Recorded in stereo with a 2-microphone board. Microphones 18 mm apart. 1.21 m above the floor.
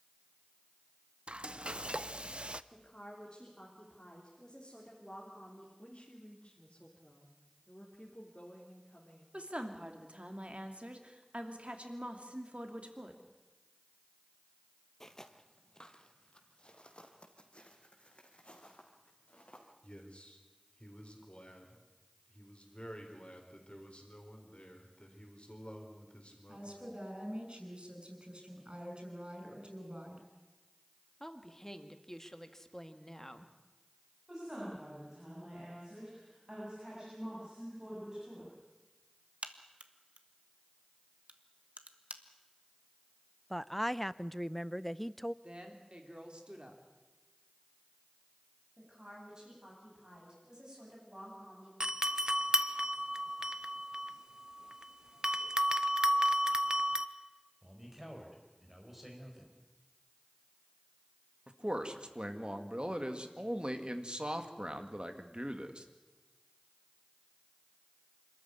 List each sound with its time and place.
1.3 s frying: 55° right (ahead or behind), 0.6 m
2.7 s a woman speaking: 35° left (ahead or behind), 3.5 m
5.8 s a woman speaking: 80° left, 3.5 m
9.3 s a woman speaking: 75° right (ahead or behind), 2.5 m
15.0 s footsteps: 15° left (ahead or behind), 1.2 m; by 19.6 s 60° left (ahead or behind), 4 m
19.8 s a man speaking: 60° left (ahead or behind), 4 m
26.5 s a woman speaking: 55° right (ahead or behind), 6 m
31.2 s a woman speaking: 20° left (ahead or behind), 1.7 m
34.3 s a woman speaking: 30° right (ahead or behind), 7.5 m
39.4 s a crack: 75° right (ahead or behind), 1.4 m
43.5 s a woman speaking: 10° left (ahead or behind), 0.5 m
45.4 s a woman speaking: 50° right (ahead or behind), 3.5 m
48.8 s a woman speaking: 35° right (ahead or behind), 9.5 m
51.8 s a doorbell: 25° right (ahead or behind), 0.9 m
57.6 s a man speaking: 10° right (ahead or behind), 5 m
61.5 s a man speaking: 50° right (ahead or behind), 1.9 m